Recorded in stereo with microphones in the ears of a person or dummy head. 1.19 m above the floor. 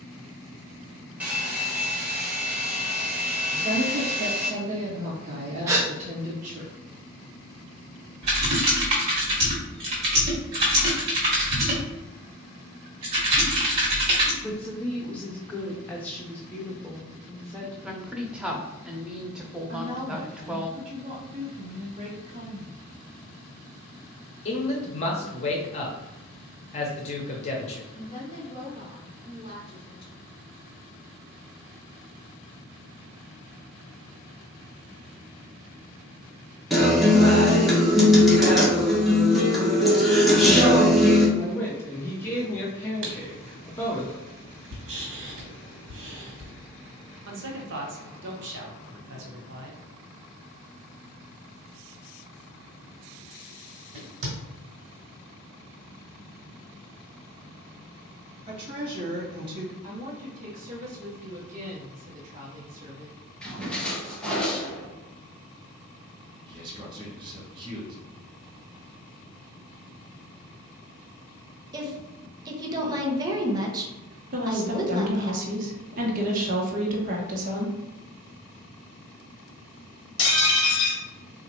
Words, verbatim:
Benefits that Sunday in Hawkeye as attended church. But Celie was as good as she was beautiful, he said. But I'm pretty tough and mean to hold on to that twelve. What you walk through for me in great economy. England must wake up, as the Duke of Devonshire. And then they rode on and laughed at each other. I went and he gave me a pancake, a bonus. On second thoughts, don't shout, the professor replied. A treasure into... I want you to take service with you again, said the traveling servant. Yes, you're so, so cute. If, if you don't mind very much, Shall I, I step would down like to Halsey's and get a shell for you to practice on?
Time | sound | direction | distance
1.2 | a hair dryer | 15° right (ahead or behind) | 1.0 m
3.5 | a woman speaking | 40° right (ahead or behind) | 0.7 m
5.7 | a gasp | 25° right (ahead or behind) | 0.7 m
8.2 | typing on a keyboard | 35° right (ahead or behind) | 0.9 m
14.4 | a woman speaking | 5° left (ahead or behind) | 0.6 m
17.8 | a woman speaking | 10° right (ahead or behind) | 0.6 m
19.7 | a woman speaking | 40° right (ahead or behind) | 1.5 m
24.4 | a man speaking | 30° left (ahead or behind) | 0.7 m
27.9 | a woman speaking | 30° left (ahead or behind) | 1.2 m
36.7 | a guitar | centre (ahead or behind) | 1.5 m
41.4 | a man speaking | 15° left (ahead or behind) | 0.6 m
43.0 | writing | 85° right | 1.5 m
47.3 | a man speaking | 70° right (ahead or behind) | 1.0 m
54.0 | a crack | 55° right (ahead or behind) | 1.5 m
58.5 | a woman speaking | 30° right (ahead or behind) | 1.6 m
59.8 | a woman speaking | 45° right (ahead or behind) | 0.8 m
63.4 | a splash | centre (ahead or behind) | 1.0 m
66.5 | a man speaking | 30° right (ahead or behind) | 1.1 m
71.7 | a woman speaking | 25° right (ahead or behind) | 0.8 m
74.3 | a woman speaking | 50° right (ahead or behind) | 1.1 m
80.2 | dishes clattering | 25° left (ahead or behind) | 1.7 m